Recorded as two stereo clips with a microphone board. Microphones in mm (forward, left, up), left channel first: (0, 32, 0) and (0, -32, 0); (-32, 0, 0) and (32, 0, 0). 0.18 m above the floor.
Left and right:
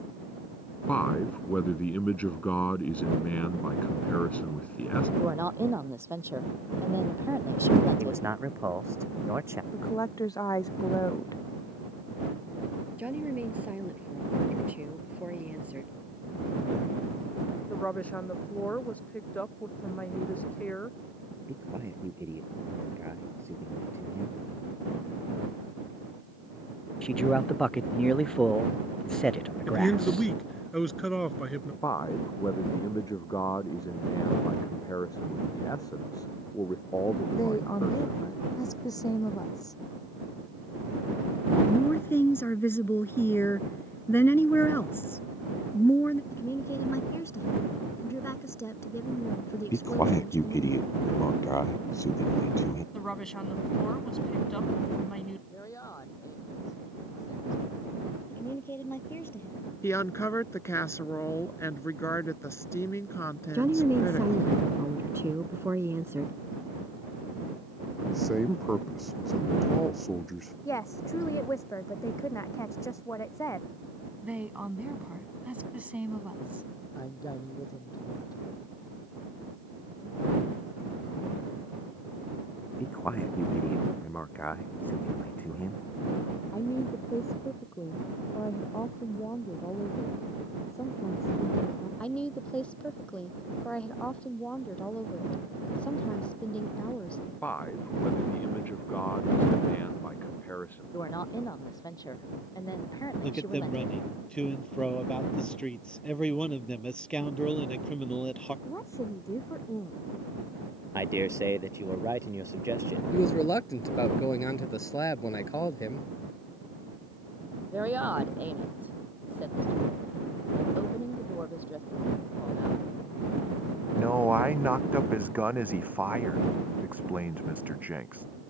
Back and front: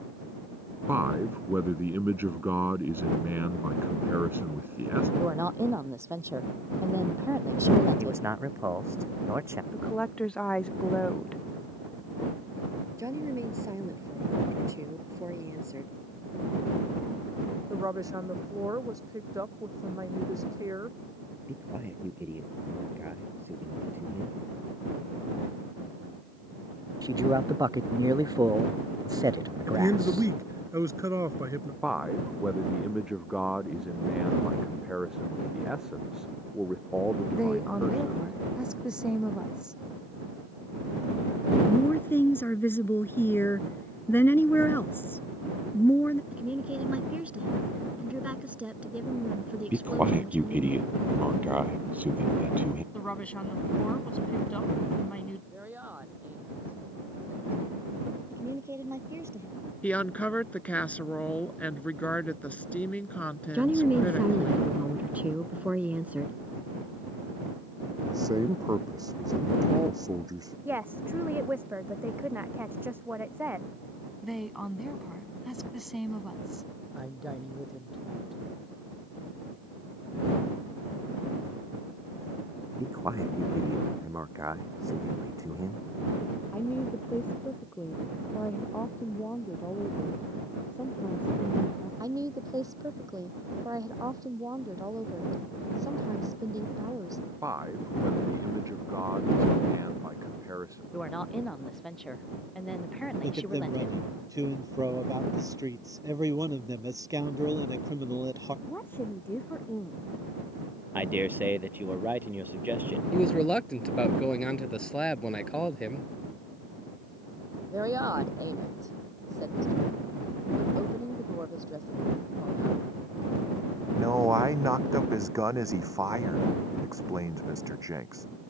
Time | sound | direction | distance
0.9 | a man speaking | 35° left | ?
5.2 | a woman speaking | 45° right | ?
8.0 | a man speaking | 45° right | ?
9.7 | a woman speaking | 105° left | ?
13.0 | a woman speaking | 25° right | ?
17.7 | a woman speaking | 25° left | ?
21.5 | a man speaking | 50° right | ?
27.0 | a man speaking | 10° left | ?
29.7 | a man speaking | 5° left | ?
31.8 | a man speaking | 80° left | ?
37.3 | a woman speaking | 75° left | ?
41.7 | a woman speaking | 135° left | ?
46.3 | a woman speaking | 65° left | ?
49.7 | a man speaking | 65° left | ?
52.9 | a woman speaking | 160° left | ?
55.5 | a woman speaking | 60° left | ?
58.3 | a woman speaking | 40° left | ?
59.8 | a woman speaking | 115° left | ?
63.5 | a woman speaking | 60° right | ?
68.1 | a man speaking | straight ahead | ?
70.7 | a woman speaking | 55° left | ?
74.2 | a woman speaking | 85° right | ?
77.0 | a man speaking | 80° left | ?
82.8 | a man speaking | 30° left | ?
86.5 | a woman speaking | 120° left | ?
92.0 | a woman speaking | 20° left | ?
97.4 | a man speaking | 30° left | ?
100.9 | a woman speaking | 95° left | ?
103.2 | a man speaking | 15° left | ?
108.7 | a woman speaking | 125° left | ?
111.0 | a man speaking | 55° right | ?
113.1 | a man speaking | 105° left | ?
117.7 | a woman speaking | 30° right | ?
124.0 | a man speaking | 25° right | ?